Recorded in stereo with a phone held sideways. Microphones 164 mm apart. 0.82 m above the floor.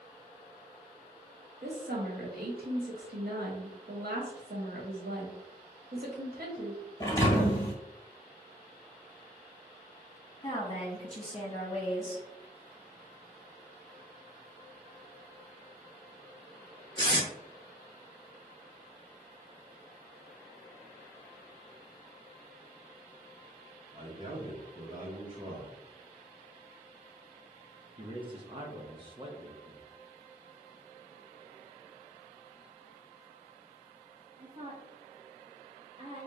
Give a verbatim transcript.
This summer of eighteen sixty-nine, the last summer of his life, was a contented... How, then, could you stand our ways? I doubt it, but I will try. He raised his eyebrows slightly. I thought... I...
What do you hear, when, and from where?
1.6 s a woman speaking: 70° right (ahead or behind), 1.0 m
7.0 s a thud: 20° left (ahead or behind), 1.4 m
10.4 s a woman speaking: 40° left (ahead or behind), 1.2 m
17.0 s tape being pulled: 30° left (ahead or behind), 1.5 m
23.9 s a man speaking: 25° right (ahead or behind), 0.9 m
28.0 s a man speaking: 30° right (ahead or behind), 0.7 m
34.4 s a woman speaking: 30° right (ahead or behind), 1.3 m